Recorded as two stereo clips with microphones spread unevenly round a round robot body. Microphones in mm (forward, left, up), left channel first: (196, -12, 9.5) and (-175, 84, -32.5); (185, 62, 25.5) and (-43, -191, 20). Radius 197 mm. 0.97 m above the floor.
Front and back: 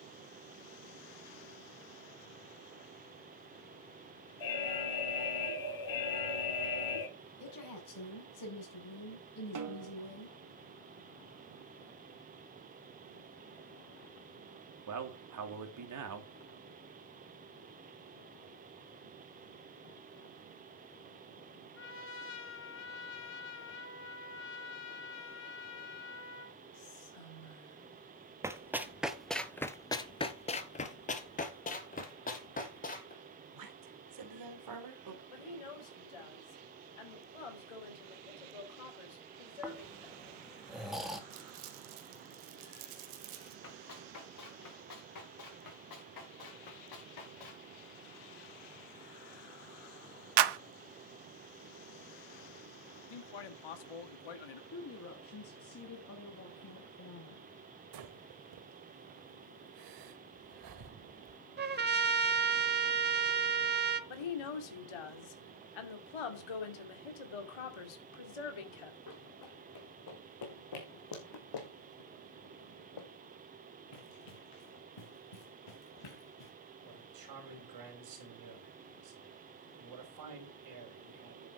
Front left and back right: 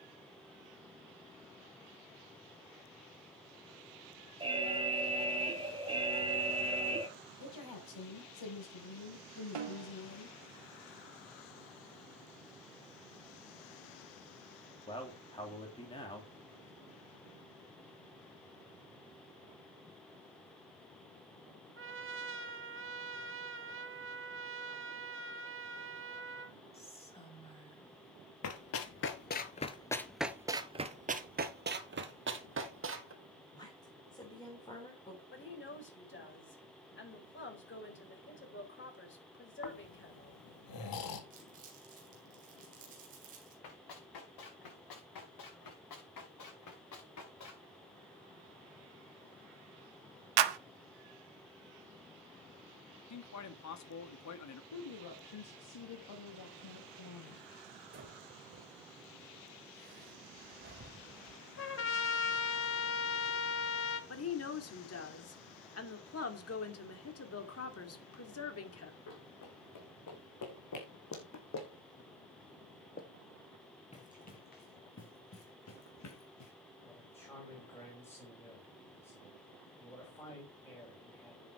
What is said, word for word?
said Mister Green in his easy way. Well, how will it be now? And the clubs go into the integral coppers, preserving them. It seemed quite impossible and quite uninterrupted. Food eruptions seeded other volcanic phenomena. But he knows who does. And the plums go into Mehitoville croppers, preserving them. My charming grandson, you want to find air.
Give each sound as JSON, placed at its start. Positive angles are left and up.
{"t": 4.4, "sound": "an alarm", "azimuth_deg": -55, "distance_m": 1.9}
{"t": 7.4, "sound": "a woman speaking", "azimuth_deg": 30, "distance_m": 6.0}
{"t": 9.6, "sound": "a snare drum", "azimuth_deg": -145, "distance_m": 2.0}
{"t": 14.9, "sound": "a man speaking", "azimuth_deg": 125, "distance_m": 2.5}
{"t": 21.8, "sound": "a trumpet", "azimuth_deg": -75, "distance_m": 1.5}
{"t": 26.7, "sound": "whispering", "azimuth_deg": -25, "distance_m": 6.0}
{"t": 28.4, "sound": "running footsteps", "azimuth_deg": 80, "distance_m": 1.3}
{"t": 33.5, "sound": "a woman speaking", "azimuth_deg": 130, "distance_m": 3.0}
{"t": 35.3, "sound": "a woman speaking", "azimuth_deg": -10, "distance_m": 5.0}
{"t": 39.6, "sound": "snoring", "azimuth_deg": 80, "distance_m": 1.9}
{"t": 41.3, "sound": "crumpling", "azimuth_deg": 155, "distance_m": 2.5}
{"t": 43.6, "sound": "running footsteps", "azimuth_deg": 40, "distance_m": 6.5}
{"t": 50.4, "sound": "a clap", "azimuth_deg": -165, "distance_m": 0.9}
{"t": 53.1, "sound": "a man speaking", "azimuth_deg": 5, "distance_m": 1.6}
{"t": 54.7, "sound": "a woman speaking", "azimuth_deg": 40, "distance_m": 1.8}
{"t": 57.9, "sound": "breathing", "azimuth_deg": 170, "distance_m": 0.9}
{"t": 61.6, "sound": "a trumpet", "azimuth_deg": 100, "distance_m": 1.1}
{"t": 64.1, "sound": "a woman speaking", "azimuth_deg": 0, "distance_m": 2.5}
{"t": 69.1, "sound": "running footsteps", "azimuth_deg": 25, "distance_m": 5.0}
{"t": 73.9, "sound": "running footsteps", "azimuth_deg": -20, "distance_m": 4.0}
{"t": 76.8, "sound": "a man speaking", "azimuth_deg": 130, "distance_m": 4.5}